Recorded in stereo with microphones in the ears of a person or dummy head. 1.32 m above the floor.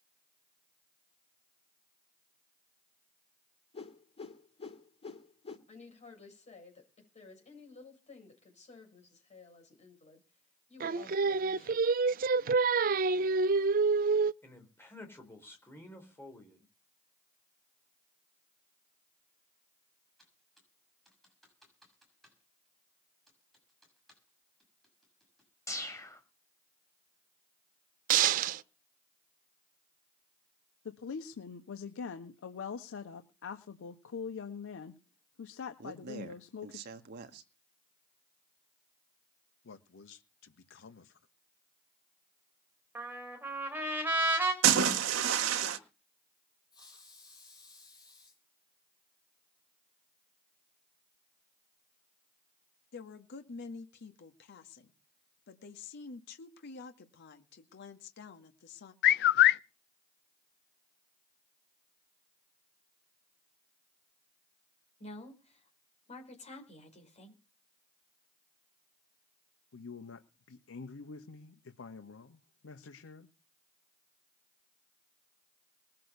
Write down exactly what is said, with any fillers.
I need hardly say that if there is any little thing that could serve Missus Hale as an invalid, you I'm good at peas to bridle you. An impenetrable screen of foliage. The policeman was again a well-set-up, affable, cool young man who sat by the window smoking. In the southwest. What was to become of her? There were a good many people passing, but they seemed too preoccupied to glance down at the sign. No, Margaret's happy, I do think. Well, you will not be angry with me if I am wrong, Master Sheriff?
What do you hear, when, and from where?
3.7 s a whoosh: 40° left (ahead or behind), 1.7 m
5.7 s a woman speaking: 40° left (ahead or behind), 8 m
10.8 s singing: 40° right (ahead or behind), 0.6 m
14.4 s a man speaking: 15° left (ahead or behind), 4.5 m
20.2 s typing on a keyboard: 5° left (ahead or behind), 6.5 m
25.7 s a whoosh: 15° left (ahead or behind), 2.5 m
28.1 s a gunshot: 50° right (ahead or behind), 0.8 m
30.9 s a woman speaking: 80° left, 1.3 m
35.8 s a man speaking: 55° right (ahead or behind), 1.9 m
39.6 s a man speaking: 70° left (ahead or behind), 1.7 m
43.0 s a trumpet: 10° right (ahead or behind), 3.5 m
44.6 s a splash: 80° right, 1.9 m
46.7 s a hiss: 25° left (ahead or behind), 9.5 m
52.9 s a woman speaking: 65° left (ahead or behind), 1.9 m
59.0 s a bird: 65° left (ahead or behind), 0.6 m
65.0 s a woman speaking: 40° left (ahead or behind), 5 m
69.7 s a man speaking: 80° left, 1.6 m